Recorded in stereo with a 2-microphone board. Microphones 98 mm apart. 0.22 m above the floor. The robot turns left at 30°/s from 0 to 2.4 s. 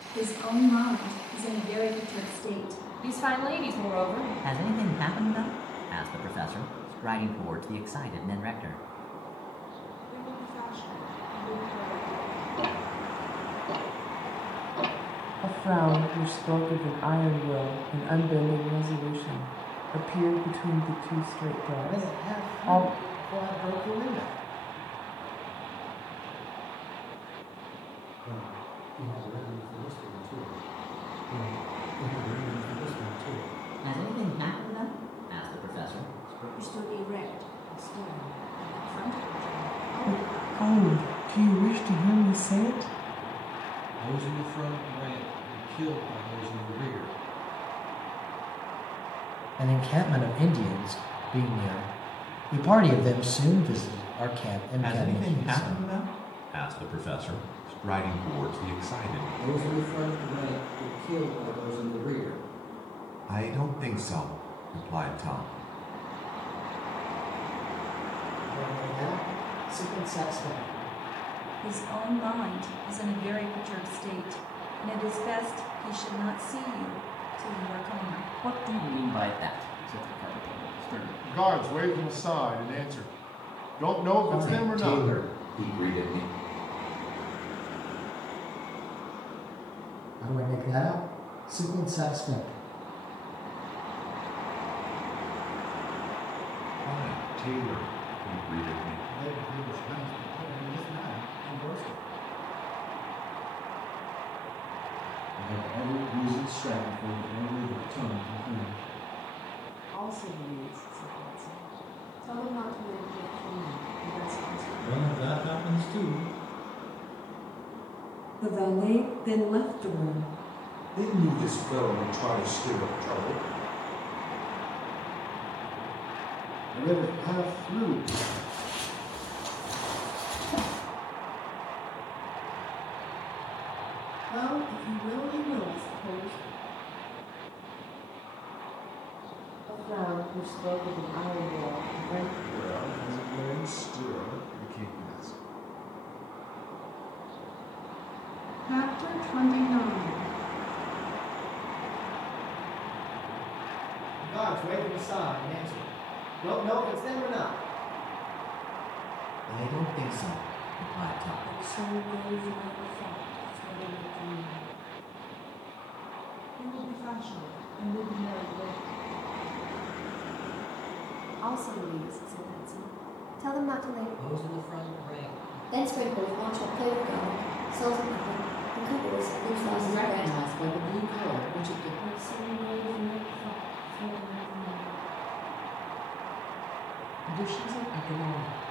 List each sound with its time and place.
0.1 s a woman speaking: 120° left, 2.5 m; by 2.8 s 55° left, 2.5 m
3.0 s a woman speaking: 5° left (ahead or behind), 1.6 m
4.4 s a man speaking: 20° right (ahead or behind), 1.0 m
10.1 s a woman speaking: 65° left (ahead or behind), 3 m
12.6 s ticking: 50° right (ahead or behind), 0.6 m
15.4 s a woman speaking: 20° right (ahead or behind), 1.0 m
21.8 s a man speaking: 10° right (ahead or behind), 1.4 m
28.2 s a man speaking: 50° right (ahead or behind), 5 m
31.3 s a man speaking: 50° left (ahead or behind), 2.5 m
33.8 s a man speaking: 50° right (ahead or behind), 3.5 m
36.6 s a woman speaking: 30° left (ahead or behind), 2 m
40.1 s a woman speaking: 20° left (ahead or behind), 1.0 m
44.0 s a man speaking: 10° right (ahead or behind), 1.7 m
49.6 s a man speaking: 10° left (ahead or behind), 1.0 m
54.8 s a man speaking: centre (ahead or behind), 1.5 m
59.4 s a man speaking: 65° right (ahead or behind), 5 m
63.3 s a man speaking: 25° right (ahead or behind), 1.5 m
68.5 s a man speaking: 5° left (ahead or behind), 4 m
71.6 s a woman speaking: 10° right (ahead or behind), 1.3 m
78.4 s a man speaking: 30° right (ahead or behind), 1.4 m
81.2 s a man speaking: 10° left (ahead or behind), 1.4 m
84.3 s a man speaking: 70° left (ahead or behind), 3.5 m
90.2 s a man speaking: 45° right (ahead or behind), 3 m
96.8 s a man speaking: 10° left (ahead or behind), 2.5 m
99.1 s a man speaking: 45° left (ahead or behind), 2.5 m
105.4 s a man speaking: 55° right (ahead or behind), 2.0 m
109.9 s a woman speaking: 25° left (ahead or behind), 1.7 m
114.8 s a man speaking: 60° left (ahead or behind), 4 m
118.4 s a woman speaking: 20° left (ahead or behind), 2.5 m
121.0 s a man speaking: 65° right (ahead or behind), 4.5 m
126.7 s a man speaking: 45° left (ahead or behind), 1.7 m
128.1 s crumpling: 75° left (ahead or behind), 2.5 m
134.3 s a woman speaking: 60° left (ahead or behind), 3.5 m
139.7 s a woman speaking: 55° right (ahead or behind), 4.5 m
142.4 s a man speaking: 30° left (ahead or behind), 1.7 m
148.7 s a woman speaking: 40° left (ahead or behind), 2.5 m
154.2 s a man speaking: 10° right (ahead or behind), 3.5 m
159.5 s a man speaking: 50° left (ahead or behind), 3.5 m
161.4 s a woman speaking: 55° left (ahead or behind), 3 m
166.6 s a woman speaking: 10° left (ahead or behind), 3 m
171.4 s a woman speaking: 35° right (ahead or behind), 1.6 m
174.2 s a man speaking: 10° left (ahead or behind), 1.9 m
175.7 s a woman speaking: 50° right (ahead or behind), 4 m
179.6 s a woman speaking: 70° left (ahead or behind), 4 m
182.0 s a woman speaking: 75° right (ahead or behind), 5.5 m
187.3 s a woman speaking: 25° left (ahead or behind), 1.6 m